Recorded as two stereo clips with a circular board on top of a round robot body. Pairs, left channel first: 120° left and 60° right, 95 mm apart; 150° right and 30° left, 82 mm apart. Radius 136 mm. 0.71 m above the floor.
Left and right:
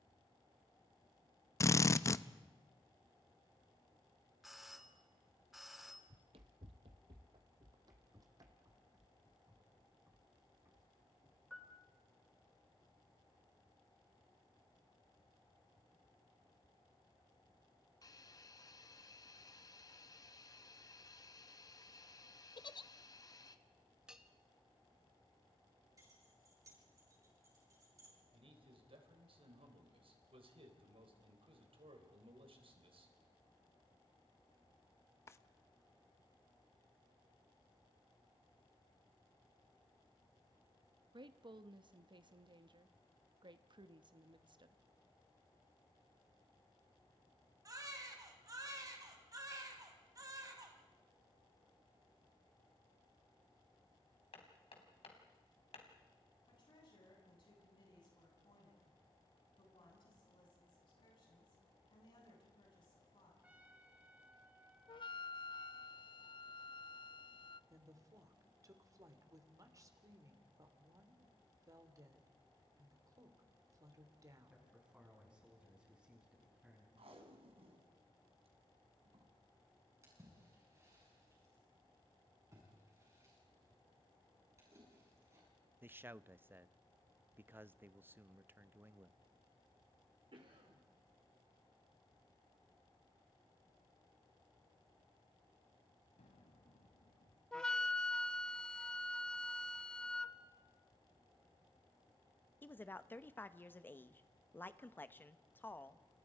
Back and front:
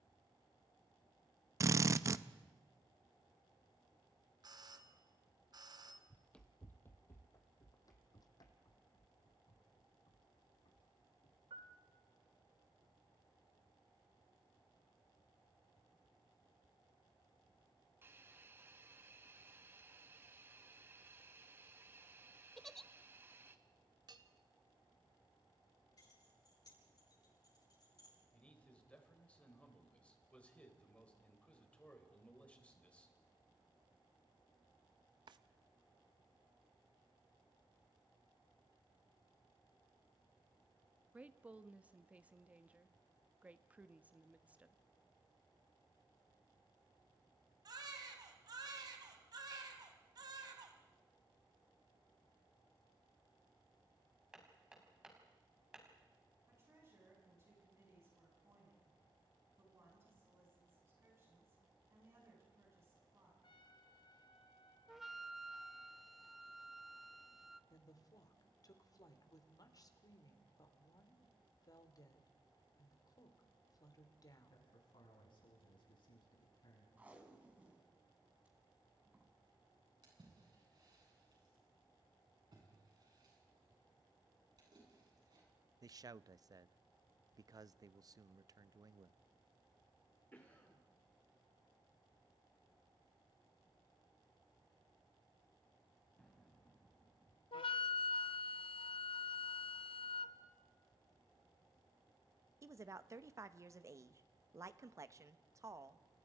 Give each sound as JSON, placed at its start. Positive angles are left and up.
{"t": 1.6, "sound": "a drill", "azimuth_deg": 70, "distance_m": 0.8}
{"t": 4.4, "sound": "a doorbell", "azimuth_deg": 30, "distance_m": 1.9}
{"t": 6.1, "sound": "running footsteps", "azimuth_deg": -65, "distance_m": 1.1}
{"t": 11.5, "sound": "a piano", "azimuth_deg": 30, "distance_m": 1.8}
{"t": 18.0, "sound": "a hiss", "azimuth_deg": 85, "distance_m": 1.5}
{"t": 22.6, "sound": "a giggle", "azimuth_deg": 125, "distance_m": 0.8}
{"t": 24.1, "sound": "a bell", "azimuth_deg": 20, "distance_m": 1.7}
{"t": 26.0, "sound": "keys jangling", "azimuth_deg": -115, "distance_m": 8.0}
{"t": 28.3, "sound": "a man speaking", "azimuth_deg": -75, "distance_m": 4.0}
{"t": 35.3, "sound": "a drawer", "azimuth_deg": 60, "distance_m": 0.6}
{"t": 41.1, "sound": "a woman speaking", "azimuth_deg": -40, "distance_m": 1.1}
{"t": 47.6, "sound": "a baby crying", "azimuth_deg": -5, "distance_m": 3.0}
{"t": 54.3, "sound": "hammering", "azimuth_deg": 110, "distance_m": 4.0}
{"t": 56.5, "sound": "a woman speaking", "azimuth_deg": 85, "distance_m": 8.5}
{"t": 63.4, "sound": "a trumpet", "azimuth_deg": -135, "distance_m": 2.5}
{"t": 64.9, "sound": "a flute", "azimuth_deg": 115, "distance_m": 0.6}
{"t": 67.7, "sound": "a woman speaking", "azimuth_deg": -110, "distance_m": 2.5}
{"t": 74.5, "sound": "a man speaking", "azimuth_deg": -140, "distance_m": 7.0}
{"t": 77.0, "sound": "tape being pulled", "azimuth_deg": -45, "distance_m": 3.5}
{"t": 80.0, "sound": "a splash", "azimuth_deg": 0, "distance_m": 9.5}
{"t": 85.8, "sound": "a man speaking", "azimuth_deg": 5, "distance_m": 0.6}
{"t": 90.3, "sound": "a cough", "azimuth_deg": -85, "distance_m": 2.5}
{"t": 96.2, "sound": "an explosion", "azimuth_deg": 125, "distance_m": 2.5}
{"t": 97.5, "sound": "a flute", "azimuth_deg": -155, "distance_m": 0.5}
{"t": 102.6, "sound": "a woman speaking", "azimuth_deg": 60, "distance_m": 1.2}